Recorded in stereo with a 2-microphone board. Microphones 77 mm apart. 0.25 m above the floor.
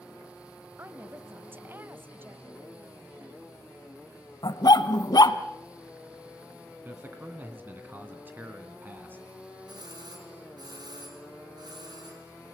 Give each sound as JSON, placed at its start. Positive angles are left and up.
{"t": 0.8, "sound": "a woman speaking", "side_deg": -30, "distance_m": 1.1}
{"t": 4.4, "sound": "a dog barking", "side_deg": 60, "distance_m": 1.0}
{"t": 6.8, "sound": "a man speaking", "side_deg": -25, "distance_m": 1.9}
{"t": 9.7, "sound": "a doorbell", "side_deg": -65, "distance_m": 5.0}